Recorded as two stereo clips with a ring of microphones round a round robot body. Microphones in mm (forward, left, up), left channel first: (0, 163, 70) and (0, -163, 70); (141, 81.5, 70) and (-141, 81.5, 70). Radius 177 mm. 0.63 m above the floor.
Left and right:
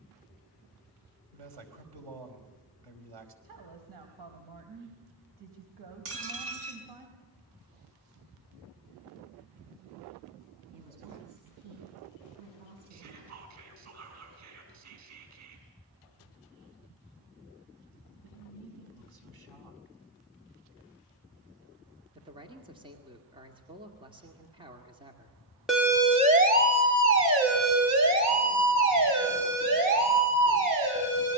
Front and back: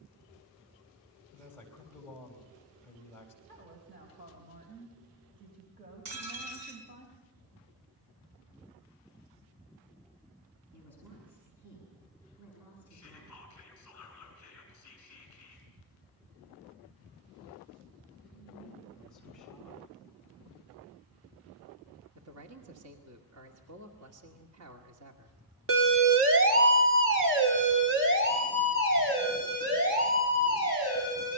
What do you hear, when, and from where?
1.3 s a man speaking: 85° right, 4.5 m
3.4 s a woman speaking: 115° right, 3.5 m
6.0 s dishes clattering: 140° right, 4.5 m
10.7 s a woman speaking: 95° right, 7 m
12.9 s whispering: 50° right, 7 m
18.2 s a woman speaking: 90° right, 6 m
22.1 s a man speaking: 165° right, 2 m
25.7 s a siren: straight behind, 2 m; by 31.4 s 115° right, 9 m